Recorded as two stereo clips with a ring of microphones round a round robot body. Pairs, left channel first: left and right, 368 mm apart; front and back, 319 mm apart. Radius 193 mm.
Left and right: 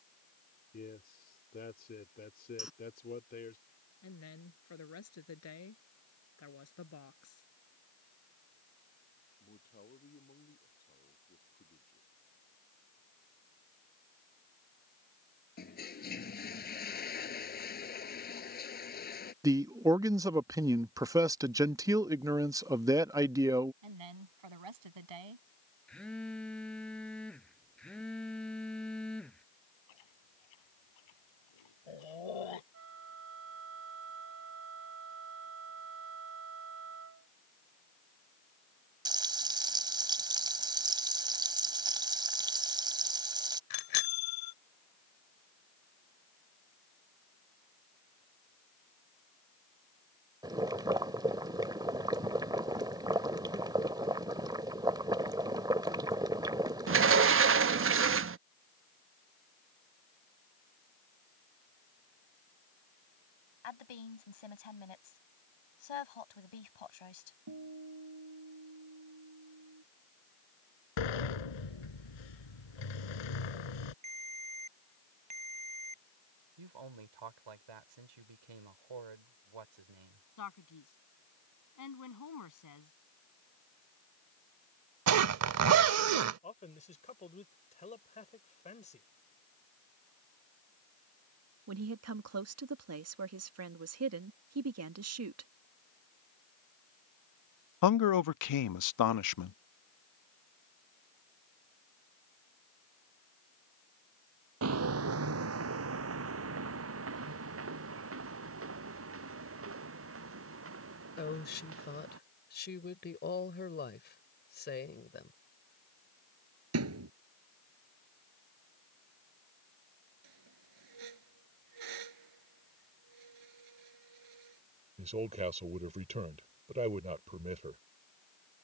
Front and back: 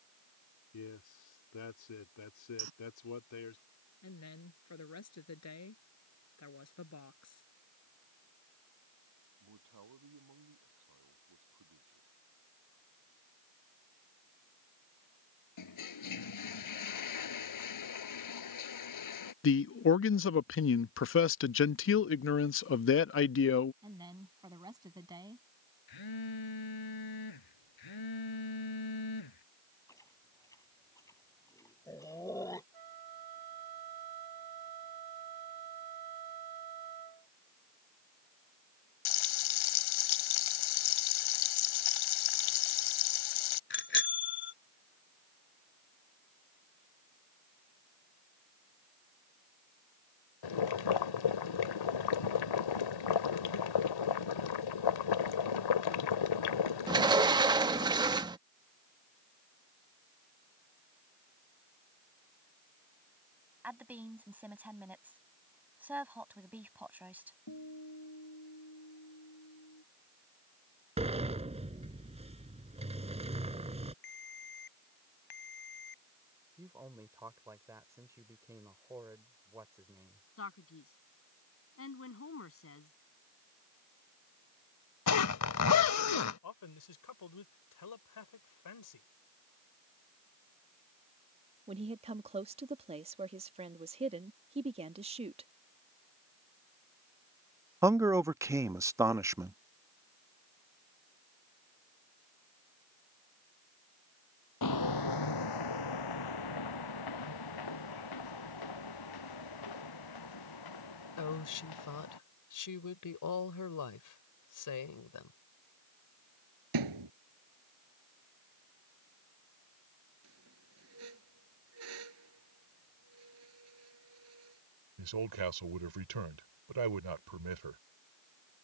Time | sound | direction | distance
0.7 | a man speaking | 25° left | ?
2.6 | a bird | straight behind | ?
4.0 | a woman speaking | 40° left | ?
9.4 | a man speaking | 155° left | ?
15.6 | a toilet flushing | 25° left | ?
19.4 | a man speaking | 15° right | ?
23.8 | a woman speaking | 100° right | ?
25.9 | a phone buzzing | straight ahead | ?
29.9 | chewing | 80° left | ?
32.7 | a flute | 145° right | ?
39.0 | frying | 10° right | ?
43.7 | a bicycle bell | 55° left | ?
50.4 | boiling | 10° right | ?
56.9 | a sliding door | 110° right | ?
63.6 | a woman speaking | 95° left | ?
67.5 | a guitar | 50° right | ?
71.0 | a sliding door | 110° left | ?
74.0 | a ringtone | 15° right | ?
76.6 | a man speaking | 100° right | ?
80.4 | a man speaking | 45° left | ?
85.1 | a zipper | 45° right | ?
86.4 | a man speaking | 20° left | ?
91.7 | a woman speaking | 115° right | ?
97.8 | a man speaking | 100° left | ?
104.6 | footsteps | 40° right | ?
111.2 | a woman speaking | 25° left | ?
116.7 | a thud | 140° right | ?
120.2 | a squeak | 125° right | ?
125.0 | a man speaking | 160° right | ?